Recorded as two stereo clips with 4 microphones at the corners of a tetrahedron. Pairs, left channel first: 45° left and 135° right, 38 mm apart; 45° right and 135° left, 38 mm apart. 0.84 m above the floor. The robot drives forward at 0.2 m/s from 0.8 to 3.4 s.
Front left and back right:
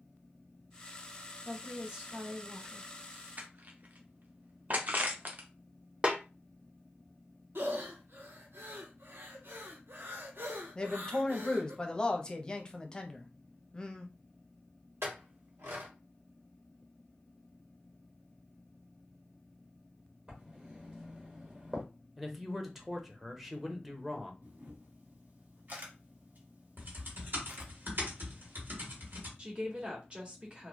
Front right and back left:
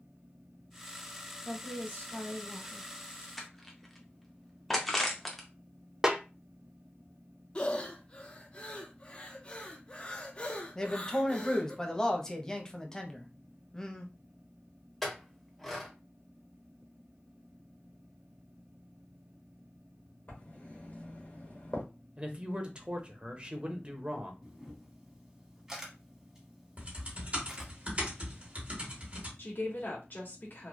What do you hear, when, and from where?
1.4 s a woman speaking: 60° right, 1.5 m; by 2.9 s 70° right, 1.4 m
3.4 s crushing: 120° right, 0.7 m; by 5.5 s 125° right, 0.7 m
6.0 s a snare drum: 170° right, 0.6 m
7.5 s breathing: 105° right, 0.6 m
10.8 s a man speaking: 5° left, 0.5 m
15.0 s a clink: 125° right, 1.2 m
20.3 s writing: 70° right, 1.4 m
22.2 s a man speaking: 145° left, 0.7 m
24.4 s a camera shutter: 155° right, 1.0 m
26.8 s typing on a keyboard: 170° right, 1.3 m
29.4 s a woman speaking: 70° right, 1.2 m